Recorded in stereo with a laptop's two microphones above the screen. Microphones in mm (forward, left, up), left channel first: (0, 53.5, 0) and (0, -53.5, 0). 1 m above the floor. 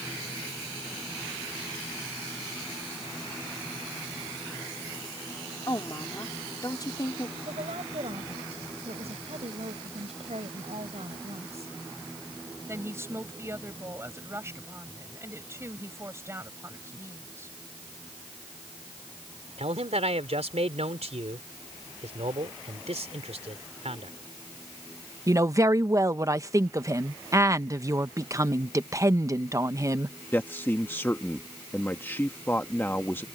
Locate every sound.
5.7 s a woman speaking: 40° left (ahead or behind)
7.4 s a woman speaking: 85° right
12.7 s a woman speaking: 25° right (ahead or behind)
19.6 s a man speaking: 80° right
25.3 s a woman speaking: 30° right (ahead or behind)
30.3 s a man speaking: 20° left (ahead or behind)